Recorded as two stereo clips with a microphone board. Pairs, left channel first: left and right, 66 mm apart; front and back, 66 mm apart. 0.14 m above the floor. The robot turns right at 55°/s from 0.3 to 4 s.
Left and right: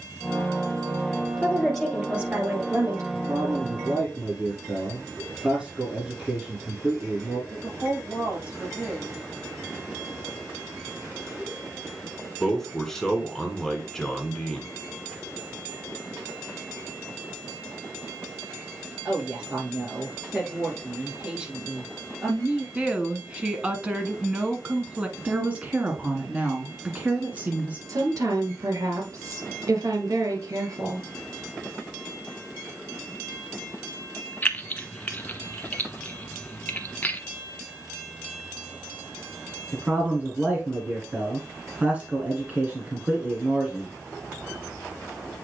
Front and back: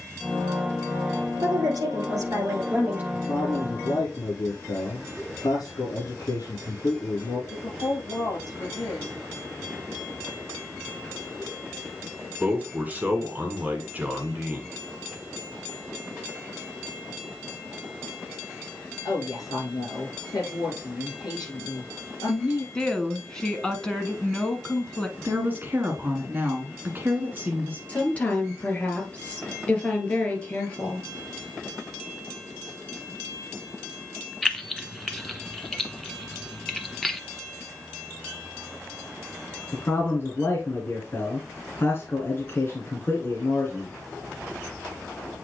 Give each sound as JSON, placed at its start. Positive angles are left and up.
{"t": 1.4, "sound": "a woman speaking", "azimuth_deg": 155, "distance_m": 3.0}
{"t": 3.1, "sound": "a man speaking", "azimuth_deg": -65, "distance_m": 5.0}
{"t": 7.5, "sound": "a woman speaking", "azimuth_deg": -25, "distance_m": 6.0}
{"t": 12.4, "sound": "a man speaking", "azimuth_deg": 165, "distance_m": 1.8}
{"t": 19.1, "sound": "a woman speaking", "azimuth_deg": -15, "distance_m": 5.5}
{"t": 22.8, "sound": "a woman speaking", "azimuth_deg": -55, "distance_m": 1.3}
{"t": 25.2, "sound": "a woman speaking", "azimuth_deg": -140, "distance_m": 1.8}
{"t": 27.9, "sound": "a woman speaking", "azimuth_deg": -70, "distance_m": 3.0}
{"t": 34.4, "sound": "keys jangling", "azimuth_deg": 80, "distance_m": 0.9}
{"t": 39.7, "sound": "a man speaking", "azimuth_deg": -30, "distance_m": 1.9}